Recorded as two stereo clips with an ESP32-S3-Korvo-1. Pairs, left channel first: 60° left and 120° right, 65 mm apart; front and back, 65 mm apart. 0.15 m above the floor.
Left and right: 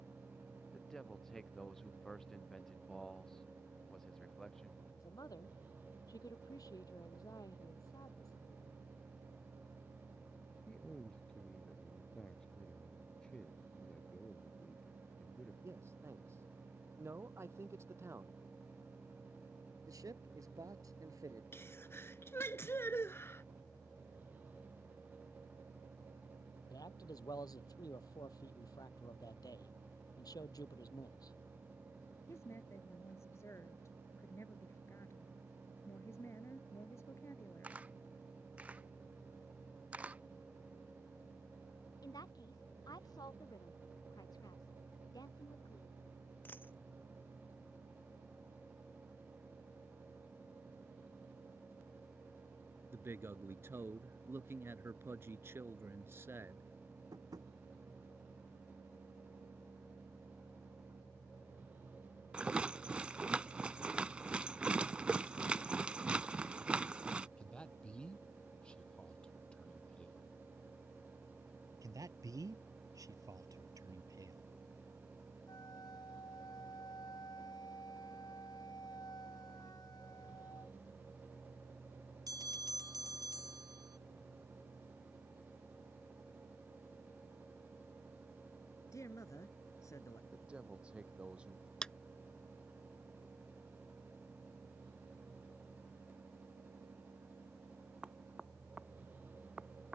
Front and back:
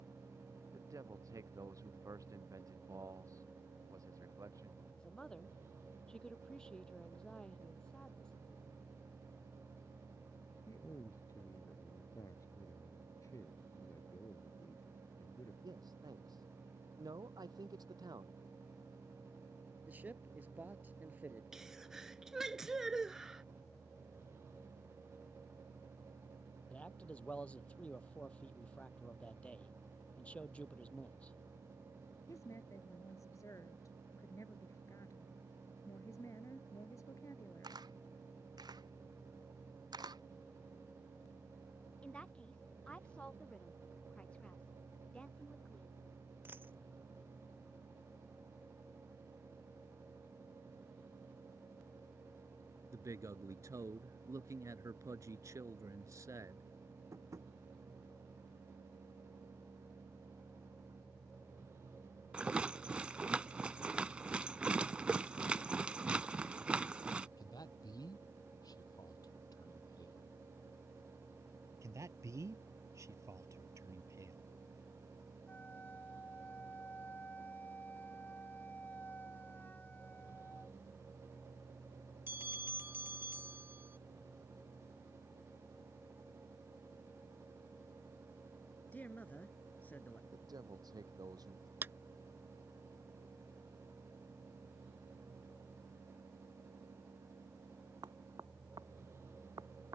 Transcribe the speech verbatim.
The devil take those who first invented balls, was his reflection. As a mother, she could appreciate her anxiety and sadness. He owns to me that when the facts came on the chin, he let go of the lead and did it. Yes, thanks. No, I think it's the town. The ship is bought and fitted. It acted as well as the three or four feet refractor of that day, and showed Jupiter's moons. His method, when once observed, could never be forgotten, nor his manner, nor his vocabulary. In that case, I've solved the riddle, cried Scraps, dancing with glee. The big ugly toad, looking at her pudgy children, said, Can that be? She faltered, turning pale. Can that be? She faltered, turning pale. Dear mother, said the The devil take those who...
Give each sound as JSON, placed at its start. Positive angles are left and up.
{"t": 0.7, "sound": "a man speaking", "azimuth_deg": 145}
{"t": 5.0, "sound": "a woman speaking", "azimuth_deg": 80}
{"t": 10.7, "sound": "a man speaking", "azimuth_deg": -15}
{"t": 15.6, "sound": "a man speaking", "azimuth_deg": -170}
{"t": 19.9, "sound": "a man speaking", "azimuth_deg": -120}
{"t": 21.5, "sound": "a sneeze", "azimuth_deg": 100}
{"t": 26.7, "sound": "a man speaking", "azimuth_deg": 70}
{"t": 32.3, "sound": "a woman speaking", "azimuth_deg": 25}
{"t": 37.6, "sound": "a camera shutter", "azimuth_deg": 170}
{"t": 42.0, "sound": "a woman speaking", "azimuth_deg": 75}
{"t": 46.5, "sound": "a dropped coin", "azimuth_deg": 120}
{"t": 52.9, "sound": "a man speaking", "azimuth_deg": -160}
{"t": 57.1, "sound": "tapping", "azimuth_deg": -140}
{"t": 62.3, "sound": "a rattle", "azimuth_deg": -145}
{"t": 67.4, "sound": "a man speaking", "azimuth_deg": -15}
{"t": 71.8, "sound": "a man speaking", "azimuth_deg": -140}
{"t": 75.5, "sound": "a flute", "azimuth_deg": 65}
{"t": 82.3, "sound": "a bell", "azimuth_deg": -125}
{"t": 88.9, "sound": "a man speaking", "azimuth_deg": 60}
{"t": 90.3, "sound": "a man speaking", "azimuth_deg": 165}
{"t": 91.8, "sound": "a clap", "azimuth_deg": 135}
{"t": 98.0, "sound": "knocking", "azimuth_deg": 165}